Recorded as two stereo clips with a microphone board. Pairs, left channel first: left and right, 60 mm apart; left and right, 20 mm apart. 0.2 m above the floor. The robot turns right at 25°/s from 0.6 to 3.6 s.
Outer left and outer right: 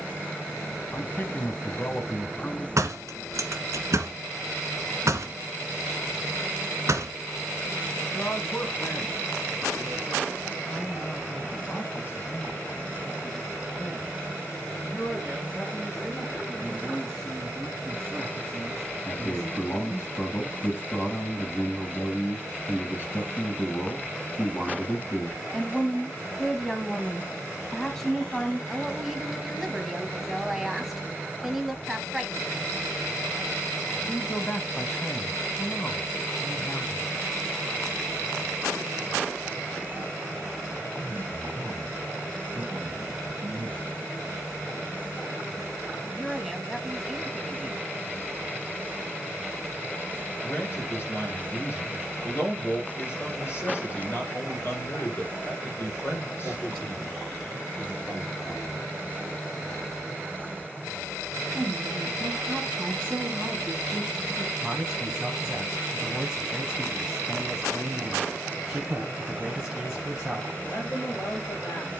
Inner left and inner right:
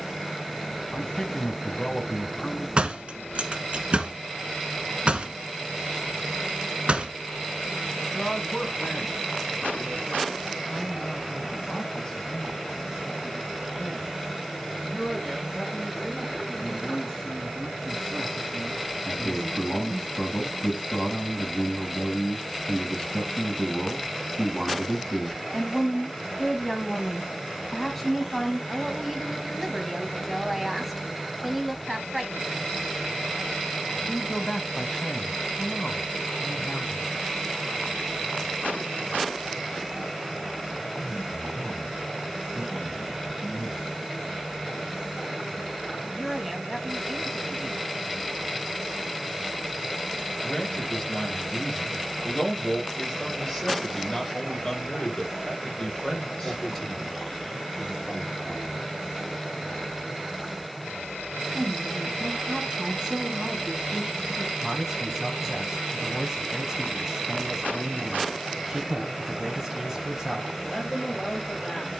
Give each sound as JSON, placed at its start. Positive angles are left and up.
{"t": 0.9, "sound": "a man speaking", "azimuth_deg": 85, "distance_m": 1.2}
{"t": 2.8, "sound": "a door slam", "side_deg": -60, "distance_m": 1.2}
{"t": 8.1, "sound": "a man speaking", "side_deg": 35, "distance_m": 1.6}
{"t": 10.7, "sound": "a woman speaking", "side_deg": 40, "distance_m": 8.0}
{"t": 14.7, "sound": "a man speaking", "side_deg": 30, "distance_m": 7.0}
{"t": 16.6, "sound": "a man speaking", "side_deg": 0, "distance_m": 2.5}
{"t": 19.1, "sound": "a man speaking", "side_deg": 35, "distance_m": 8.0}
{"t": 25.5, "sound": "a woman speaking", "side_deg": 10, "distance_m": 1.2}
{"t": 28.7, "sound": "a woman speaking", "side_deg": -5, "distance_m": 1.3}
{"t": 34.1, "sound": "a man speaking", "side_deg": 30, "distance_m": 1.1}
{"t": 41.0, "sound": "a man speaking", "side_deg": -50, "distance_m": 3.0}
{"t": 46.0, "sound": "a man speaking", "side_deg": 0, "distance_m": 1.2}
{"t": 50.4, "sound": "a man speaking", "side_deg": 40, "distance_m": 8.0}
{"t": 56.4, "sound": "a man speaking", "side_deg": 20, "distance_m": 6.5}
{"t": 61.5, "sound": "a woman speaking", "side_deg": -25, "distance_m": 1.9}
{"t": 64.6, "sound": "a man speaking", "side_deg": -15, "distance_m": 1.3}
{"t": 70.6, "sound": "a woman speaking", "side_deg": 45, "distance_m": 3.5}